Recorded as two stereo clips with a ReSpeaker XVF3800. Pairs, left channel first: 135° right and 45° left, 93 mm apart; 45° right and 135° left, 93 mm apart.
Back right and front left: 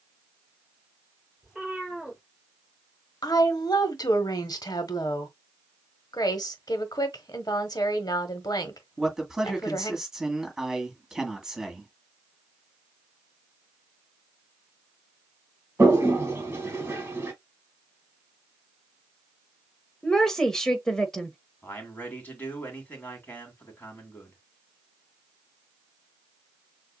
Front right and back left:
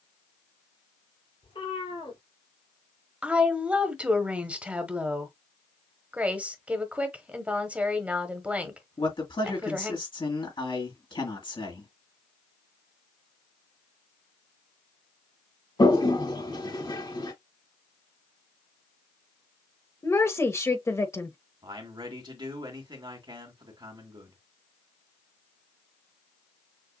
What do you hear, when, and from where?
1.4 s a cat meowing: 40° right, 3 m
3.2 s a woman speaking: 155° right, 1.2 m
6.1 s a woman speaking: 155° right, 1.2 m
9.0 s a man speaking: 40° right, 2 m
15.8 s a toilet flushing: 15° right, 1.8 m
20.0 s a woman speaking: 55° right, 1.1 m
21.6 s a man speaking: 155° left, 2 m